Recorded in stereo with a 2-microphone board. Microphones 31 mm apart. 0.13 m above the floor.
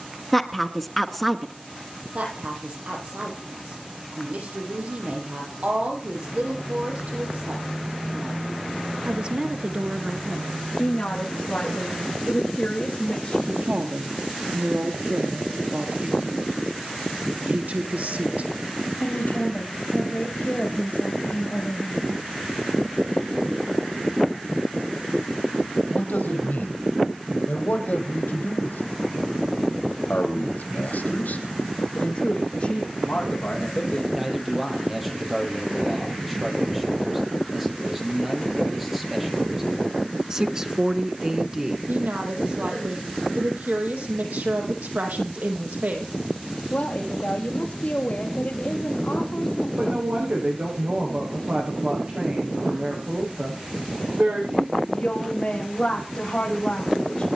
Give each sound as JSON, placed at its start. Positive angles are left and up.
{"t": 0.3, "sound": "a woman speaking", "side_deg": -5, "distance_m": 1.1}
{"t": 2.1, "sound": "a woman speaking", "side_deg": -55, "distance_m": 5.5}
{"t": 9.1, "sound": "a woman speaking", "side_deg": -40, "distance_m": 1.8}
{"t": 10.8, "sound": "a woman speaking", "side_deg": 45, "distance_m": 9.5}
{"t": 13.5, "sound": "a woman speaking", "side_deg": -60, "distance_m": 3.0}
{"t": 19.0, "sound": "a woman speaking", "side_deg": 65, "distance_m": 3.5}
{"t": 25.9, "sound": "a man speaking", "side_deg": 65, "distance_m": 5.5}
{"t": 31.9, "sound": "a man speaking", "side_deg": 40, "distance_m": 7.5}
{"t": 34.1, "sound": "a man speaking", "side_deg": -5, "distance_m": 5.0}
{"t": 40.3, "sound": "a woman speaking", "side_deg": -20, "distance_m": 1.5}
{"t": 41.9, "sound": "a woman speaking", "side_deg": -75, "distance_m": 5.0}
{"t": 46.7, "sound": "a woman speaking", "side_deg": 50, "distance_m": 4.0}
{"t": 49.8, "sound": "a woman speaking", "side_deg": -50, "distance_m": 7.0}
{"t": 54.9, "sound": "a woman speaking", "side_deg": 25, "distance_m": 8.0}